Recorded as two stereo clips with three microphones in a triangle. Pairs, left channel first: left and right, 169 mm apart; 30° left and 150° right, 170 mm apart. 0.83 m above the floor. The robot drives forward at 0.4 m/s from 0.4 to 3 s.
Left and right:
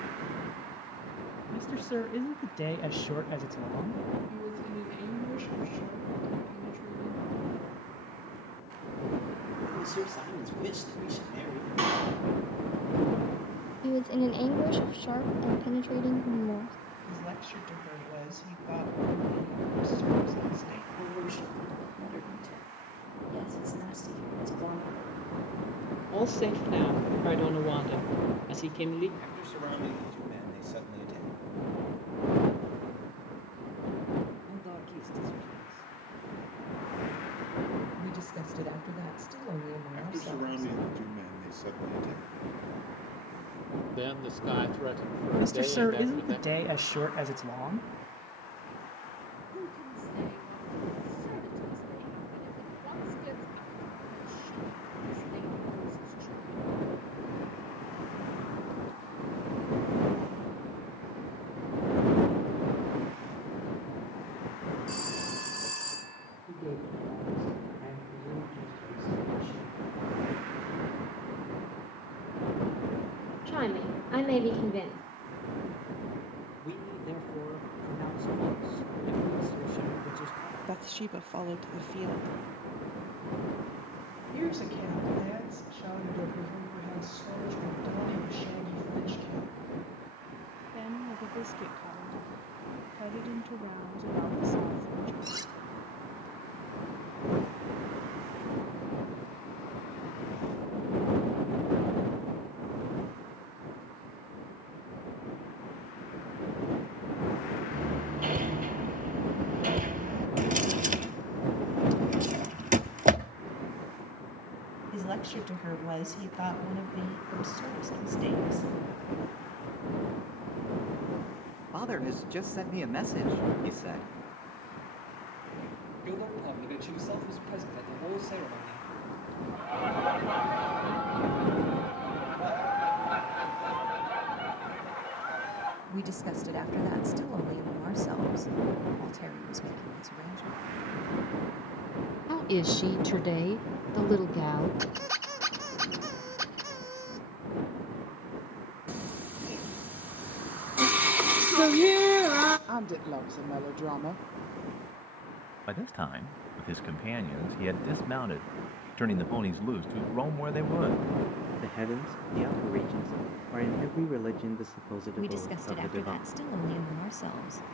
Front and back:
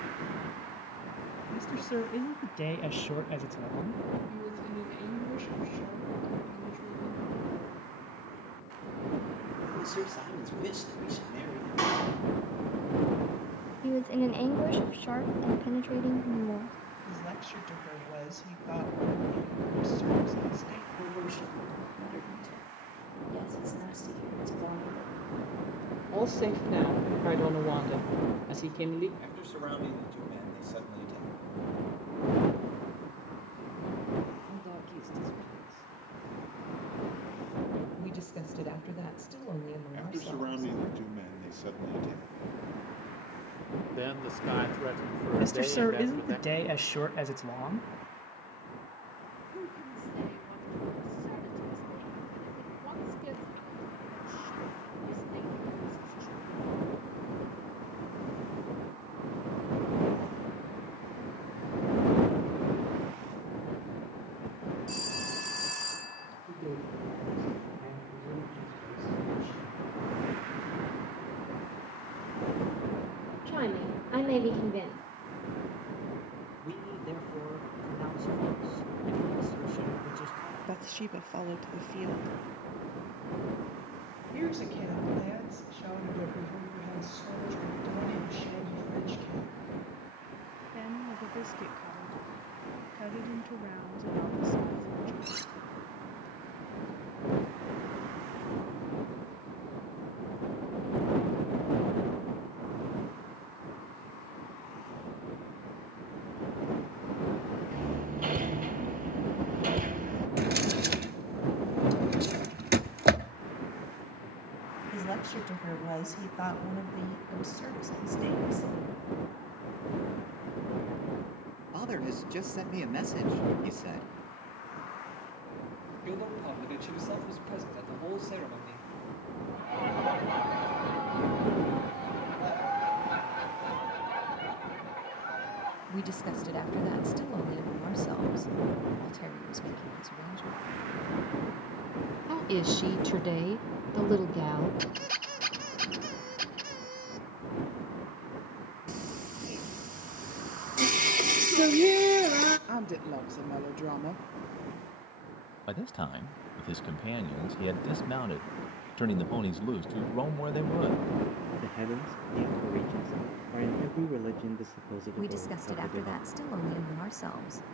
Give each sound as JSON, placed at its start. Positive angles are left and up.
{"t": 1.5, "sound": "a man speaking", "azimuth_deg": 15, "distance_m": 0.9}
{"t": 4.3, "sound": "a woman speaking", "azimuth_deg": -125, "distance_m": 7.5}
{"t": 9.7, "sound": "a man speaking", "azimuth_deg": -130, "distance_m": 8.5}
{"t": 11.8, "sound": "a clap", "azimuth_deg": -40, "distance_m": 7.5}
{"t": 13.8, "sound": "a woman speaking", "azimuth_deg": 95, "distance_m": 0.6}
{"t": 17.1, "sound": "a woman speaking", "azimuth_deg": -60, "distance_m": 4.5}
{"t": 21.0, "sound": "a woman speaking", "azimuth_deg": -120, "distance_m": 7.5}
{"t": 26.1, "sound": "a woman speaking", "azimuth_deg": 140, "distance_m": 2.5}
{"t": 29.2, "sound": "a man speaking", "azimuth_deg": -95, "distance_m": 4.0}
{"t": 34.5, "sound": "a man speaking", "azimuth_deg": -125, "distance_m": 1.4}
{"t": 38.0, "sound": "a woman speaking", "azimuth_deg": -30, "distance_m": 3.5}
{"t": 39.9, "sound": "a man speaking", "azimuth_deg": -110, "distance_m": 1.7}
{"t": 44.0, "sound": "a man speaking", "azimuth_deg": -95, "distance_m": 0.9}
{"t": 45.4, "sound": "a man speaking", "azimuth_deg": -30, "distance_m": 1.2}
{"t": 49.5, "sound": "a woman speaking", "azimuth_deg": -115, "distance_m": 1.7}
{"t": 64.9, "sound": "a phone ringing", "azimuth_deg": 175, "distance_m": 9.0}
{"t": 66.5, "sound": "a man speaking", "azimuth_deg": -170, "distance_m": 8.5}
{"t": 73.5, "sound": "a woman speaking", "azimuth_deg": 175, "distance_m": 3.0}
{"t": 76.6, "sound": "a man speaking", "azimuth_deg": 150, "distance_m": 2.5}
{"t": 80.7, "sound": "a woman speaking", "azimuth_deg": -135, "distance_m": 0.7}
{"t": 84.3, "sound": "a woman speaking", "azimuth_deg": -145, "distance_m": 4.5}
{"t": 90.7, "sound": "a woman speaking", "azimuth_deg": -135, "distance_m": 0.6}
{"t": 95.2, "sound": "cutlery clinking", "azimuth_deg": -160, "distance_m": 0.9}
{"t": 107.7, "sound": "hammering", "azimuth_deg": -120, "distance_m": 0.5}
{"t": 110.4, "sound": "a drawer", "azimuth_deg": -135, "distance_m": 0.8}
{"t": 114.9, "sound": "a woman speaking", "azimuth_deg": -45, "distance_m": 4.5}
{"t": 121.7, "sound": "a man speaking", "azimuth_deg": -170, "distance_m": 1.0}
{"t": 126.0, "sound": "a man speaking", "azimuth_deg": -120, "distance_m": 5.5}
{"t": 129.5, "sound": "laughter", "azimuth_deg": -170, "distance_m": 4.5}
{"t": 135.9, "sound": "a woman speaking", "azimuth_deg": -25, "distance_m": 1.1}
{"t": 142.3, "sound": "a woman speaking", "azimuth_deg": 150, "distance_m": 0.5}
{"t": 144.8, "sound": "a squeak", "azimuth_deg": -160, "distance_m": 0.7}
{"t": 148.9, "sound": "singing", "azimuth_deg": -170, "distance_m": 0.6}
{"t": 152.7, "sound": "a woman speaking", "azimuth_deg": -150, "distance_m": 0.9}
{"t": 155.7, "sound": "a man speaking", "azimuth_deg": 20, "distance_m": 0.5}
{"t": 161.6, "sound": "a man speaking", "azimuth_deg": -175, "distance_m": 0.7}
{"t": 165.2, "sound": "a woman speaking", "azimuth_deg": 95, "distance_m": 0.6}